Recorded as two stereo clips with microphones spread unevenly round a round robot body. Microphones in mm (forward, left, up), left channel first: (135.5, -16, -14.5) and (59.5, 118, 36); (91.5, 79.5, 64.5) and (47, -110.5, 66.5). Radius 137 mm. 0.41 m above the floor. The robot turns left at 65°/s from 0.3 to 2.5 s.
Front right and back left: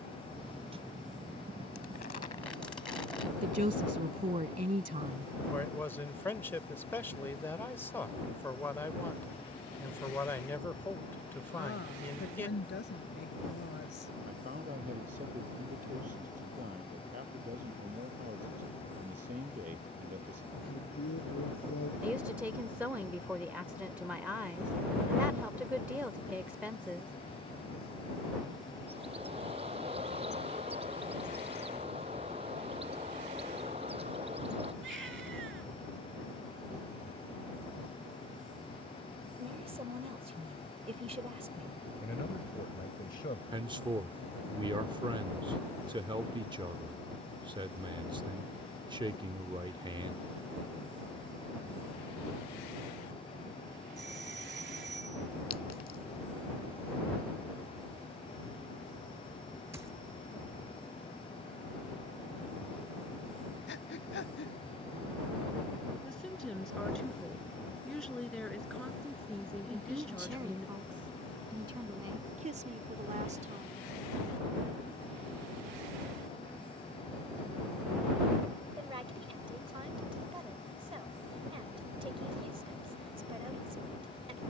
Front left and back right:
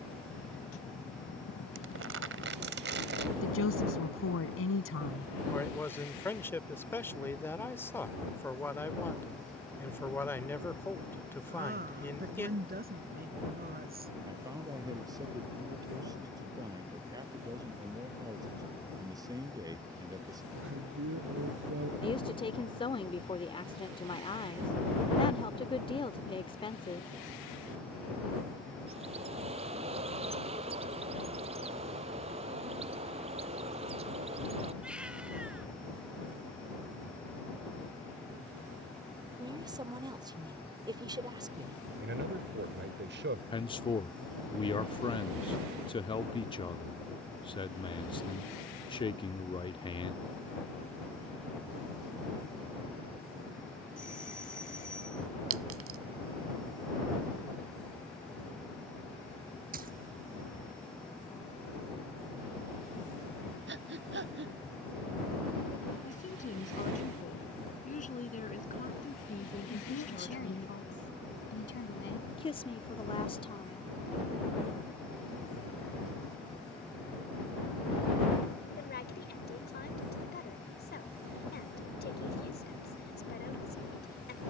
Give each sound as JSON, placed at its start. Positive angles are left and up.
{"t": 1.8, "sound": "crumpling", "azimuth_deg": -90}
{"t": 3.4, "sound": "a woman speaking", "azimuth_deg": 75}
{"t": 5.5, "sound": "a man speaking", "azimuth_deg": 0}
{"t": 11.5, "sound": "a woman speaking", "azimuth_deg": -60}
{"t": 14.3, "sound": "a man speaking", "azimuth_deg": 180}
{"t": 20.5, "sound": "a man speaking", "azimuth_deg": -85}
{"t": 22.0, "sound": "a woman speaking", "azimuth_deg": 25}
{"t": 28.9, "sound": "a bird", "azimuth_deg": -170}
{"t": 34.8, "sound": "a baby crying", "azimuth_deg": 170}
{"t": 39.4, "sound": "a woman speaking", "azimuth_deg": -170}
{"t": 42.0, "sound": "a man speaking", "azimuth_deg": -110}
{"t": 43.5, "sound": "a man speaking", "azimuth_deg": 50}
{"t": 54.0, "sound": "a doorbell", "azimuth_deg": 135}
{"t": 55.5, "sound": "a clink", "azimuth_deg": -125}
{"t": 59.7, "sound": "a splash", "azimuth_deg": -160}
{"t": 63.7, "sound": "breathing", "azimuth_deg": -75}
{"t": 66.0, "sound": "a woman speaking", "azimuth_deg": 25}
{"t": 69.7, "sound": "a woman speaking", "azimuth_deg": 50}
{"t": 72.4, "sound": "a woman speaking", "azimuth_deg": 90}
{"t": 78.8, "sound": "a woman speaking", "azimuth_deg": 55}